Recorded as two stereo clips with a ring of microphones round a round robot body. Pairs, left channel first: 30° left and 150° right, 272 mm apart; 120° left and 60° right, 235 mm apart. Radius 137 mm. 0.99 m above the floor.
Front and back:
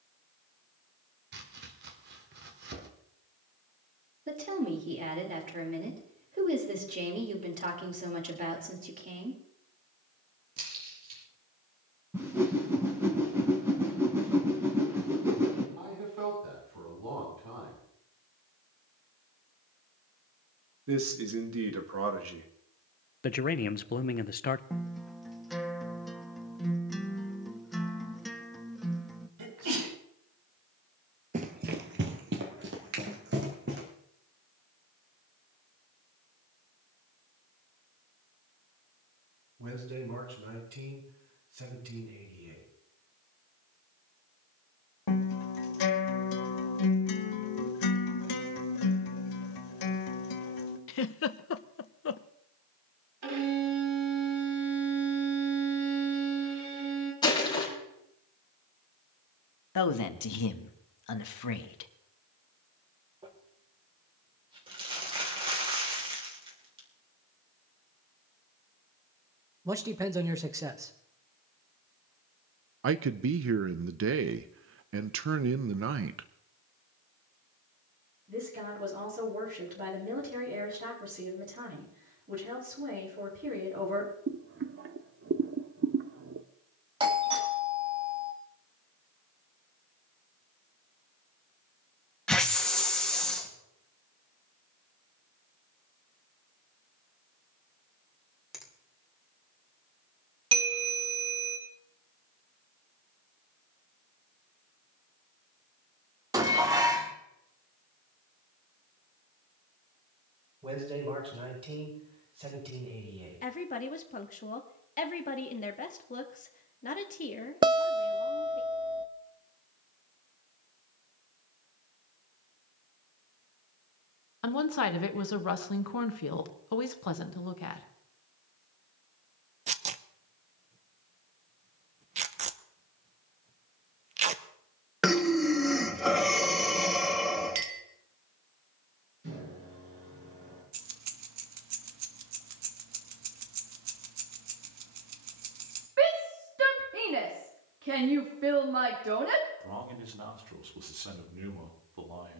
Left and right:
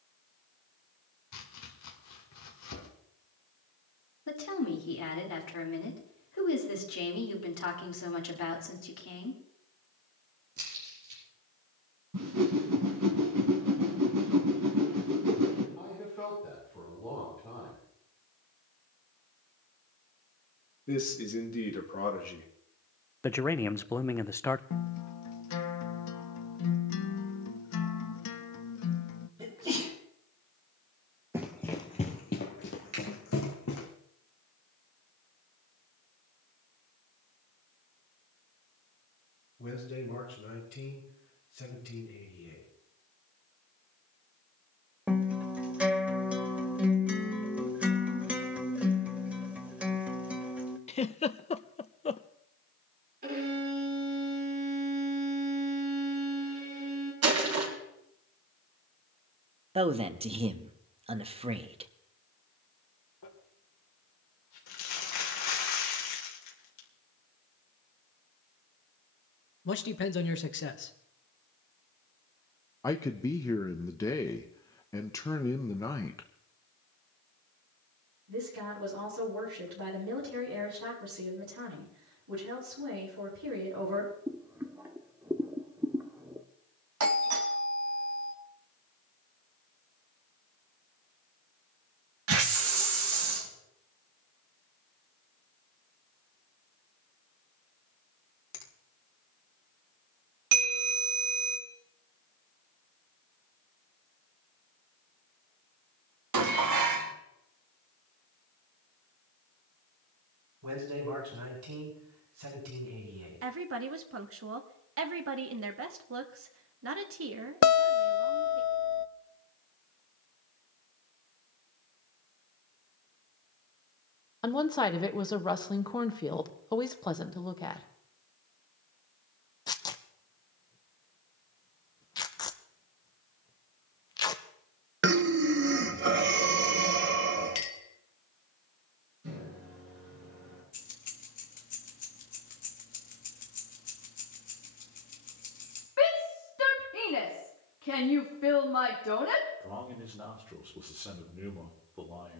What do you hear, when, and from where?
1.3 s chopping: 155° left, 1.9 m
4.3 s a woman speaking: 150° left, 4 m
10.6 s a crack: 115° right, 9.5 m
12.1 s a whoosh: 70° right, 2.5 m
15.8 s a man speaking: 155° right, 7.5 m
20.9 s a man speaking: 175° left, 1.8 m
23.2 s a man speaking: 50° left, 0.6 m
24.7 s a guitar: 120° left, 0.9 m
29.4 s a sneeze: 135° right, 7.5 m
31.3 s running footsteps: 125° right, 1.0 m; by 33.9 s 160° left, 3.5 m
32.9 s a finger snap: 125° right, 3 m
39.6 s a man speaking: straight behind, 5.5 m
45.1 s a guitar: 25° left, 1.9 m
50.9 s a giggle: 60° left, 0.6 m
53.2 s a violin: 120° right, 4 m
57.2 s crushing: 45° right, 5 m
59.8 s a man speaking: 5° left, 1.1 m
63.2 s crumpling: 140° left, 3 m
69.7 s a man speaking: 135° left, 1.1 m
72.8 s a man speaking: 165° right, 0.6 m
78.3 s a woman speaking: 90° right, 7 m
84.3 s boiling: 140° right, 0.6 m
87.0 s a doorbell: 80° right, 3 m
92.3 s a hiss: 55° right, 1.9 m
98.5 s a finger snap: 120° left, 2.5 m
100.5 s a bell: 80° right, 4.5 m
106.3 s dishes clattering: 75° right, 1.6 m
110.6 s a man speaking: 80° right, 8 m
113.4 s a woman speaking: 35° right, 1.6 m
117.6 s a guitar: 135° left, 0.8 m
124.4 s a woman speaking: 50° left, 1.4 m
129.7 s tearing paper: 175° left, 0.5 m
135.0 s breathing: 60° right, 1.1 m
137.6 s a clink: 165° left, 1.4 m
139.2 s a microwave: 100° right, 10 m
140.7 s keys jangling: straight behind, 1.2 m
146.0 s a shout: 160° left, 1.9 m
149.6 s a man speaking: 140° right, 2.5 m